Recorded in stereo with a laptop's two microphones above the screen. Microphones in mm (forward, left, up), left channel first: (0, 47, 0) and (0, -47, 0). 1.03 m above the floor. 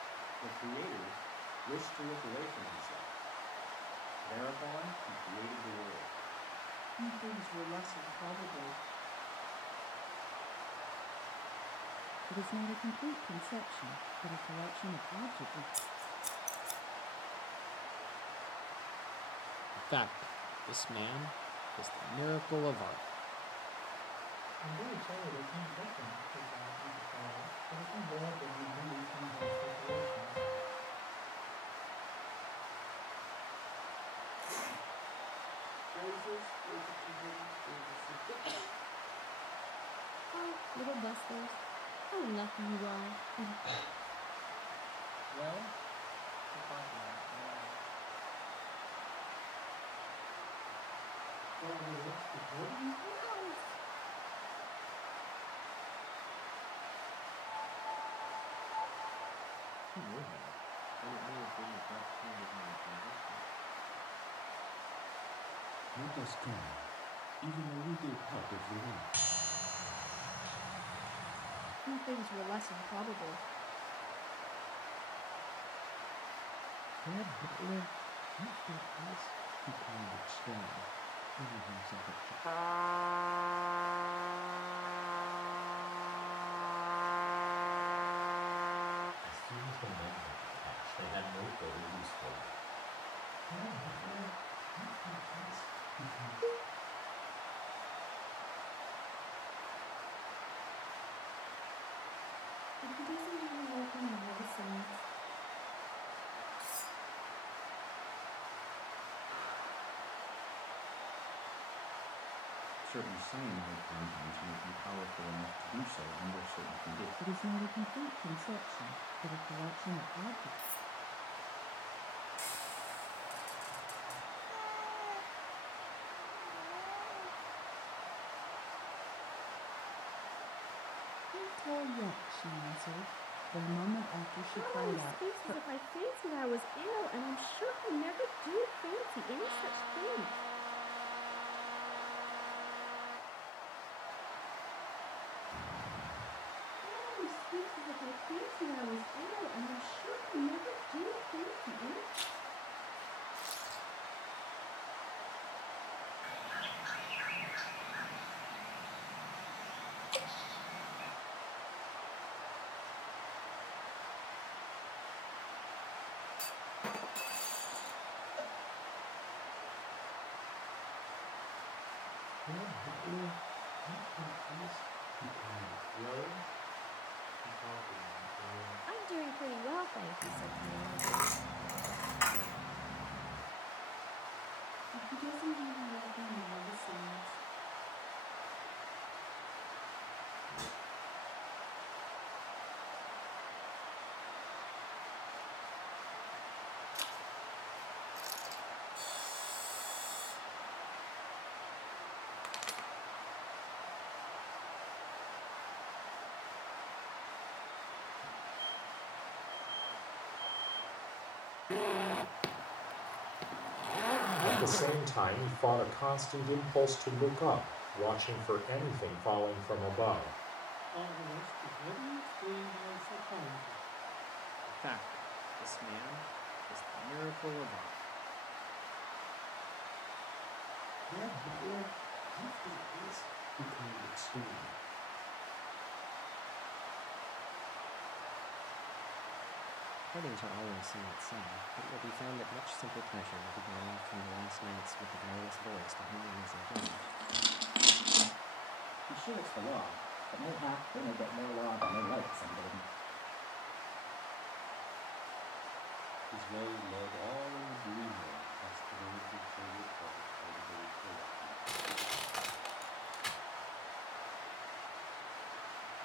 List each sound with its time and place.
0.4 s a man speaking: 35° left (ahead or behind), 2 m
7.0 s a woman speaking: 10° right (ahead or behind), 2 m
12.3 s a woman speaking: 65° left (ahead or behind), 0.6 m
15.7 s scissors: 5° right (ahead or behind), 1.6 m
19.8 s a man speaking: 65° left (ahead or behind), 0.7 m
24.6 s a man speaking: 15° left (ahead or behind), 5.5 m
29.4 s a piano: 15° left (ahead or behind), 2.5 m
34.4 s a zipper: 25° right (ahead or behind), 7 m
35.9 s a woman speaking: 25° right (ahead or behind), 3 m
38.3 s a sneeze: 80° left, 3 m
40.3 s a woman speaking: 60° left (ahead or behind), 0.9 m
43.6 s breathing: 80° left, 3.5 m
45.3 s a man speaking: 10° right (ahead or behind), 1.7 m
51.6 s a man speaking: 45° right (ahead or behind), 3 m
53.0 s a child speaking: 55° left (ahead or behind), 1.7 m
57.5 s a piano: 20° left (ahead or behind), 4.5 m
60.0 s a man speaking: 10° left (ahead or behind), 1.1 m
66.0 s a man speaking: 80° left, 2 m
69.1 s a chime: 20° right (ahead or behind), 2 m
71.9 s a woman speaking: 10° right (ahead or behind), 1.4 m
77.0 s a man speaking: 10° left (ahead or behind), 0.8 m
82.4 s a trumpet: 10° left (ahead or behind), 0.9 m
89.2 s a man speaking: 50° right (ahead or behind), 7 m
93.5 s a man speaking: 35° left (ahead or behind), 5.5 m
96.4 s a cowbell: 40° right (ahead or behind), 0.9 m
102.8 s a woman speaking: 85° left, 3 m
106.6 s cutlery clinking: 50° right (ahead or behind), 7 m
109.3 s a gunshot: 80° right, 6 m
112.8 s a man speaking: 25° right (ahead or behind), 1.2 m
117.2 s a woman speaking: 40° right (ahead or behind), 0.8 m
120.6 s cutlery clinking: 15° left (ahead or behind), 0.6 m
122.4 s frying: 25° left (ahead or behind), 4.5 m
124.4 s a cat meowing: 40° right (ahead or behind), 1.6 m
131.3 s a woman speaking: 50° left (ahead or behind), 0.8 m
134.6 s a woman speaking: 20° left (ahead or behind), 1.4 m
139.4 s a trumpet: 60° right (ahead or behind), 0.6 m
145.5 s a sliding door: 55° right (ahead or behind), 6.5 m
146.8 s a woman speaking: 10° right (ahead or behind), 2 m
152.1 s a zipper: 25° right (ahead or behind), 5 m
156.2 s a bird: centre (ahead or behind), 3.5 m
160.1 s dripping: 85° left, 1.4 m
166.4 s a clunk: 10° left (ahead or behind), 0.9 m
168.4 s a cowbell: 75° right (ahead or behind), 2 m
172.4 s a man speaking: 55° right (ahead or behind), 4 m
175.9 s a man speaking: 15° right (ahead or behind), 3 m
178.9 s a woman speaking: 10° right (ahead or behind), 0.5 m
180.2 s a dropped coin: 25° left (ahead or behind), 3 m
184.9 s a woman speaking: 80° right, 3 m
190.5 s a whoosh: 35° right (ahead or behind), 4 m
196.9 s a zipper: 35° right (ahead or behind), 2 m
198.9 s sawing: 65° right (ahead or behind), 3 m
202.4 s a pop: 5° right (ahead or behind), 3 m
208.2 s a fire alarm: 45° right (ahead or behind), 6.5 m
211.7 s a zipper: 15° left (ahead or behind), 0.7 m
214.4 s a man speaking: 40° left (ahead or behind), 4 m
220.9 s a man speaking: 80° right, 3 m
224.7 s a man speaking: 30° right (ahead or behind), 1.5 m
231.1 s a man speaking: 35° left (ahead or behind), 3 m
240.1 s a man speaking: 5° right (ahead or behind), 1.0 m
246.8 s a rattle: 65° right (ahead or behind), 1.9 m
249.1 s a man speaking: 70° left (ahead or behind), 2.0 m
251.8 s a piano: 20° right (ahead or behind), 1.4 m
256.3 s a man speaking: 75° right (ahead or behind), 1.9 m
261.7 s crushing: 5° left (ahead or behind), 2.5 m